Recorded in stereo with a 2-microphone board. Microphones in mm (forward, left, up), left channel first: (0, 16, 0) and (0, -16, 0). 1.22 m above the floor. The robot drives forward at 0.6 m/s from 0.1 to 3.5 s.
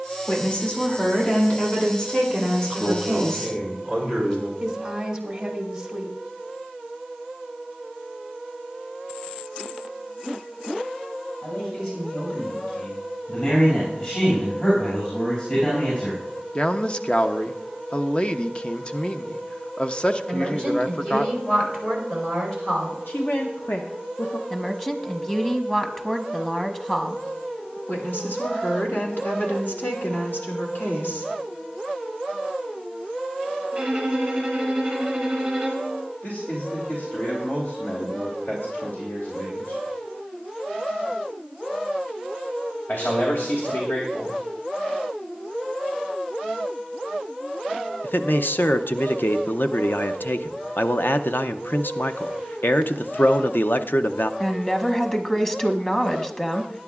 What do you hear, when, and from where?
0.3 s a woman speaking: 35° left (ahead or behind), 2.5 m; by 3.6 s 20° left (ahead or behind), 4 m
2.6 s a man speaking: 15° left (ahead or behind), 5 m
4.6 s a woman speaking: 10° right (ahead or behind), 2.5 m
11.4 s a man speaking: 50° left (ahead or behind), 7 m
13.3 s a man speaking: 45° left (ahead or behind), 7 m
16.6 s a man speaking: 30° left (ahead or behind), 0.6 m
20.3 s a woman speaking: 20° left (ahead or behind), 4.5 m
23.1 s a woman speaking: 70° left (ahead or behind), 0.8 m
24.5 s a woman speaking: 20° left (ahead or behind), 1.1 m
27.9 s a woman speaking: 80° left, 2 m
33.7 s a violin: 10° right (ahead or behind), 5 m
36.2 s a man speaking: 70° left (ahead or behind), 2.5 m
42.9 s a man speaking: 75° left (ahead or behind), 2 m
48.0 s a man speaking: 75° left (ahead or behind), 0.5 m
54.4 s a woman speaking: 20° left (ahead or behind), 1.3 m